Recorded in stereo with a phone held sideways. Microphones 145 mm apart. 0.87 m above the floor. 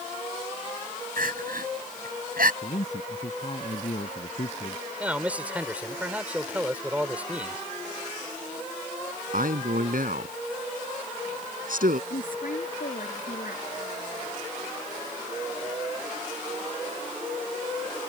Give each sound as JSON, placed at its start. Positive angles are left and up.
{"t": 1.2, "sound": "crying", "side_deg": -80}
{"t": 2.6, "sound": "a man speaking", "side_deg": 50}
{"t": 5.0, "sound": "a man speaking", "side_deg": -10}
{"t": 9.3, "sound": "a man speaking", "side_deg": -70}
{"t": 12.1, "sound": "a woman speaking", "side_deg": 70}